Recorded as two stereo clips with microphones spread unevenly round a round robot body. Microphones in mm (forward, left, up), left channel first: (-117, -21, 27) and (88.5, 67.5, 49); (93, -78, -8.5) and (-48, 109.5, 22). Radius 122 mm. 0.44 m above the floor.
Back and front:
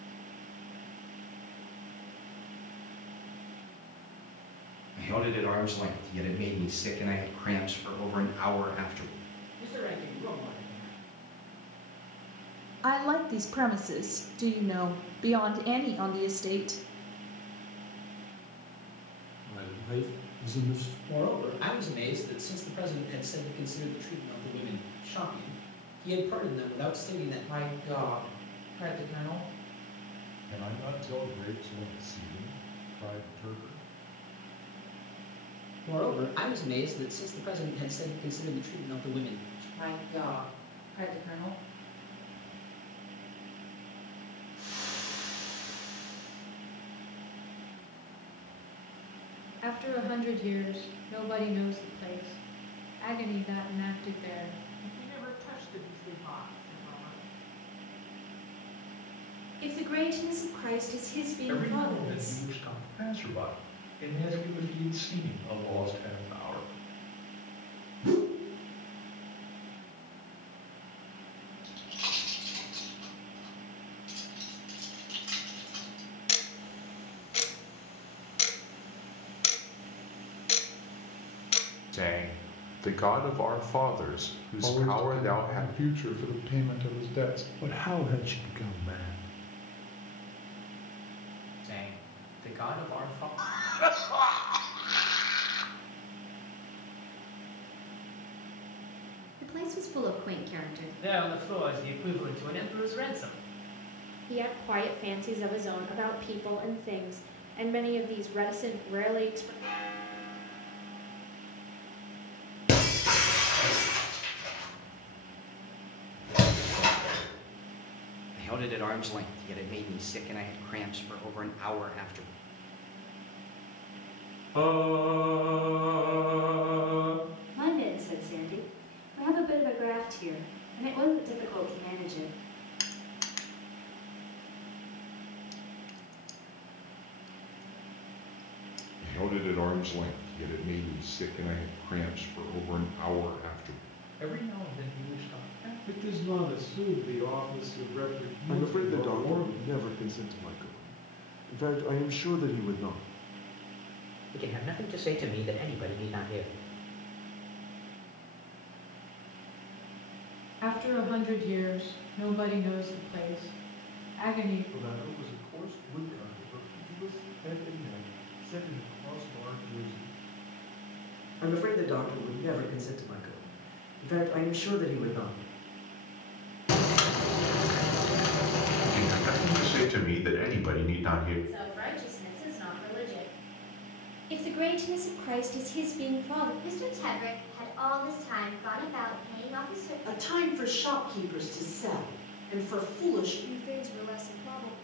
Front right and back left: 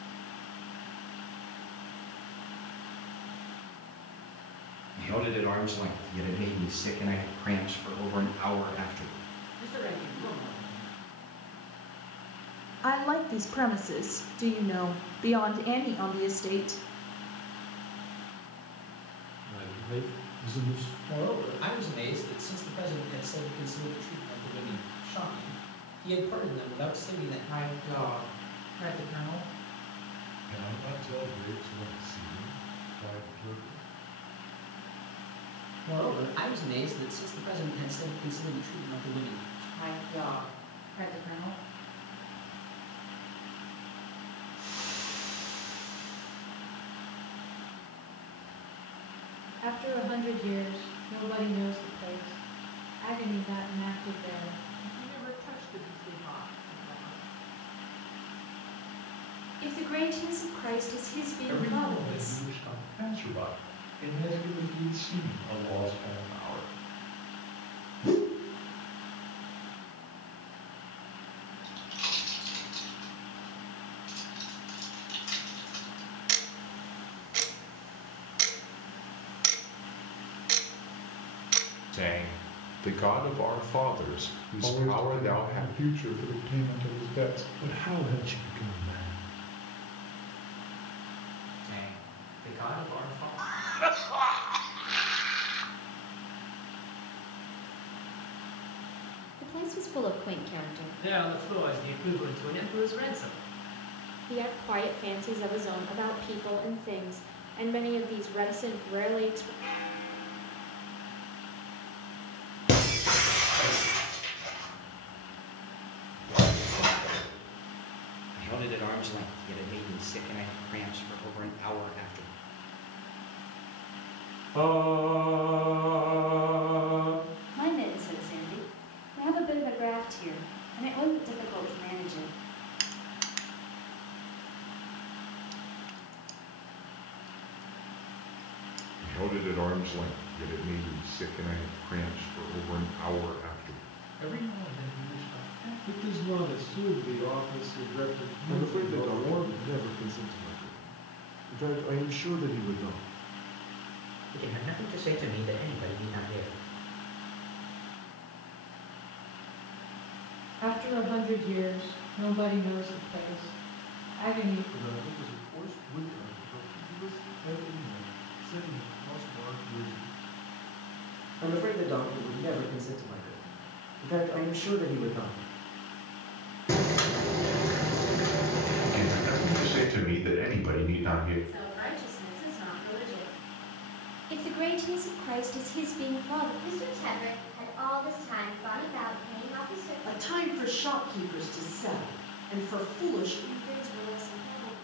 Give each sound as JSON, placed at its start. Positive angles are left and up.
{"t": 5.0, "sound": "a man speaking", "azimuth_deg": -100, "distance_m": 3.5}
{"t": 9.6, "sound": "a man speaking", "azimuth_deg": -45, "distance_m": 2.5}
{"t": 12.8, "sound": "a woman speaking", "azimuth_deg": -30, "distance_m": 0.7}
{"t": 19.5, "sound": "a man speaking", "azimuth_deg": -110, "distance_m": 1.1}
{"t": 21.1, "sound": "a man speaking", "azimuth_deg": -115, "distance_m": 2.0}
{"t": 27.5, "sound": "a woman speaking", "azimuth_deg": -90, "distance_m": 2.5}
{"t": 30.5, "sound": "a man speaking", "azimuth_deg": 95, "distance_m": 1.4}
{"t": 35.9, "sound": "a man speaking", "azimuth_deg": 135, "distance_m": 2.0}
{"t": 39.8, "sound": "a woman speaking", "azimuth_deg": -110, "distance_m": 3.0}
{"t": 44.6, "sound": "frying", "azimuth_deg": -50, "distance_m": 2.5}
{"t": 49.6, "sound": "a woman speaking", "azimuth_deg": -165, "distance_m": 1.7}
{"t": 55.0, "sound": "a woman speaking", "azimuth_deg": -150, "distance_m": 4.0}
{"t": 59.6, "sound": "a woman speaking", "azimuth_deg": -20, "distance_m": 2.5}
{"t": 61.5, "sound": "a man speaking", "azimuth_deg": -175, "distance_m": 2.5}
{"t": 68.0, "sound": "a whoosh", "azimuth_deg": 20, "distance_m": 1.1}
{"t": 71.6, "sound": "a pop", "azimuth_deg": -65, "distance_m": 3.0}
{"t": 76.3, "sound": "ticking", "azimuth_deg": 140, "distance_m": 0.7}
{"t": 81.9, "sound": "a man speaking", "azimuth_deg": -90, "distance_m": 1.0}
{"t": 84.6, "sound": "a man speaking", "azimuth_deg": -100, "distance_m": 1.1}
{"t": 87.6, "sound": "a man speaking", "azimuth_deg": 145, "distance_m": 0.9}
{"t": 91.6, "sound": "a man speaking", "azimuth_deg": 175, "distance_m": 2.5}
{"t": 93.4, "sound": "a cough", "azimuth_deg": -125, "distance_m": 0.7}
{"t": 99.4, "sound": "a woman speaking", "azimuth_deg": -5, "distance_m": 1.0}
{"t": 101.0, "sound": "a man speaking", "azimuth_deg": -75, "distance_m": 2.0}
{"t": 104.3, "sound": "a woman speaking", "azimuth_deg": 70, "distance_m": 1.0}
{"t": 109.6, "sound": "a bell", "azimuth_deg": -80, "distance_m": 1.4}
{"t": 112.7, "sound": "breaking glass", "azimuth_deg": -100, "distance_m": 3.0}
{"t": 118.4, "sound": "a man speaking", "azimuth_deg": -80, "distance_m": 1.0}
{"t": 124.5, "sound": "singing", "azimuth_deg": -135, "distance_m": 3.5}
{"t": 127.6, "sound": "a woman speaking", "azimuth_deg": 0, "distance_m": 2.0}
{"t": 132.8, "sound": "crushing", "azimuth_deg": 125, "distance_m": 0.6}
{"t": 139.0, "sound": "a man speaking", "azimuth_deg": -145, "distance_m": 0.8}
{"t": 144.2, "sound": "a man speaking", "azimuth_deg": -80, "distance_m": 2.5}
{"t": 145.9, "sound": "a man speaking", "azimuth_deg": -100, "distance_m": 3.5}
{"t": 148.5, "sound": "a man speaking", "azimuth_deg": 175, "distance_m": 0.9}
{"t": 154.3, "sound": "a man speaking", "azimuth_deg": 125, "distance_m": 1.2}
{"t": 160.6, "sound": "a woman speaking", "azimuth_deg": -155, "distance_m": 2.5}
{"t": 164.7, "sound": "a man speaking", "azimuth_deg": -60, "distance_m": 2.0}
{"t": 171.4, "sound": "a man speaking", "azimuth_deg": -155, "distance_m": 2.0}
{"t": 176.7, "sound": "boiling", "azimuth_deg": -135, "distance_m": 1.0}
{"t": 178.9, "sound": "a man speaking", "azimuth_deg": 180, "distance_m": 2.5}
{"t": 181.4, "sound": "a woman speaking", "azimuth_deg": -65, "distance_m": 3.0}
{"t": 184.3, "sound": "a woman speaking", "azimuth_deg": 65, "distance_m": 1.4}
{"t": 186.6, "sound": "a woman speaking", "azimuth_deg": -155, "distance_m": 2.0}
{"t": 190.1, "sound": "a woman speaking", "azimuth_deg": -145, "distance_m": 3.5}
{"t": 193.4, "sound": "a woman speaking", "azimuth_deg": 170, "distance_m": 1.5}